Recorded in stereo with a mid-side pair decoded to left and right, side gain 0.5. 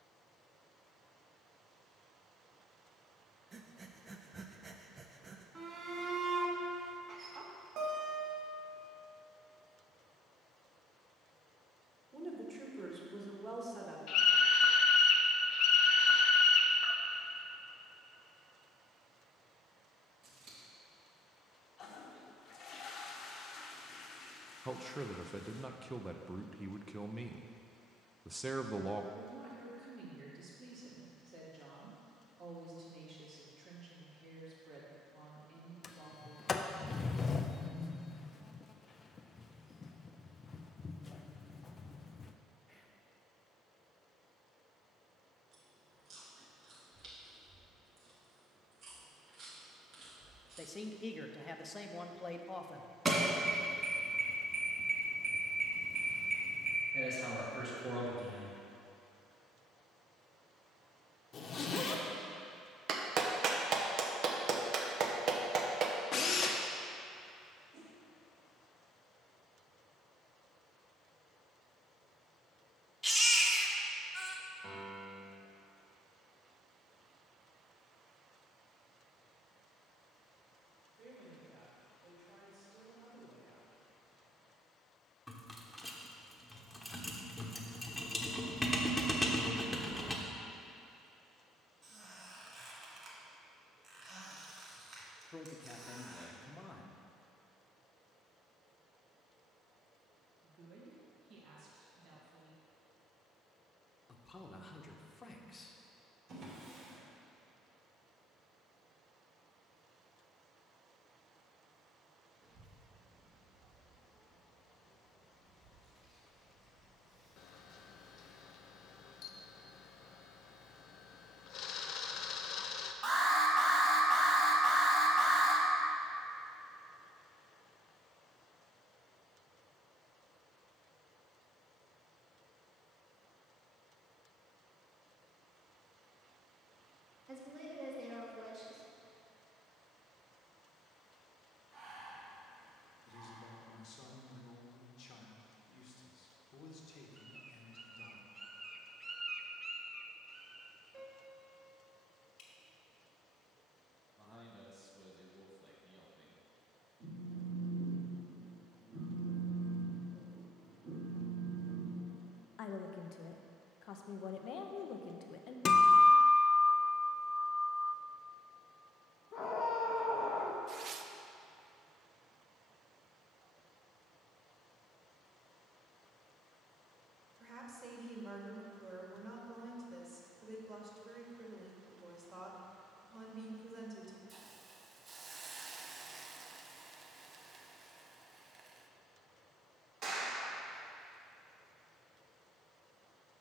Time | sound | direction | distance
3.5 | breathing | 30° right | 0.7 m
5.5 | a shout | 40° right | 1.5 m
7.8 | a guitar | 70° right | 1.6 m
12.1 | a woman speaking | 25° right | 1.7 m
14.1 | a scream | 70° left | 1.0 m
20.2 | scissors | 70° right | 2.5 m
21.8 | a toilet flushing | 55° left | 1.1 m
24.6 | a man speaking | 10° right | 0.6 m
29.1 | a woman speaking | 65° right | 3 m
35.8 | a sliding door | 35° left | 0.5 m
42.7 | whispering | straight ahead | 1.2 m
45.5 | chewing | 60° right | 2.5 m
50.6 | a man speaking | 20° left | 0.8 m
53.0 | an alarm | 25° right | 2.5 m
56.9 | a man speaking | 55° right | 2 m
61.3 | a zipper | 45° left | 1.1 m
62.9 | a clap | 60° right | 0.9 m
66.1 | a drill | 50° left | 1.0 m
67.7 | a whoosh | 65° right | 2.5 m
73.0 | a baby crying | 5° right | 1.2 m
74.6 | a piano | 35° right | 2 m
81.0 | a woman speaking | 50° right | 3 m
85.3 | a rattle | 5° left | 1.2 m
91.8 | a squeak | 35° right | 2.5 m
95.3 | a man speaking | 30° left | 1.0 m
100.4 | a woman speaking | 60° right | 1.8 m
104.1 | a man speaking | 25° left | 1.1 m
106.3 | a drawer | 65° right | 2.5 m
112.4 | a child speaking | 45° right | 1.6 m
117.4 | a camera shutter | 65° left | 0.5 m
123.0 | an alarm | 35° right | 2.5 m
137.3 | a woman speaking | 50° right | 2.0 m
141.7 | breathing | 60° right | 3 m
143.1 | a man speaking | 65° left | 1.3 m
147.2 | a bird | 20° right | 0.7 m
150.9 | a piano | 45° right | 2.5 m
152.4 | dripping | 65° left | 1.4 m
154.2 | a man speaking | 10° right | 1.6 m
157.0 | a phone buzzing | 60° right | 2.5 m
162.6 | a woman speaking | 70° left | 0.7 m
165.7 | a guitar | 50° left | 0.5 m
169.3 | a scream | 55° left | 1.5 m
170.7 | tearing paper | 50° right | 0.5 m
177.4 | a woman speaking | 35° right | 2 m
184.3 | a hiss | 35° right | 0.6 m
190.0 | a clap | 65° right | 3 m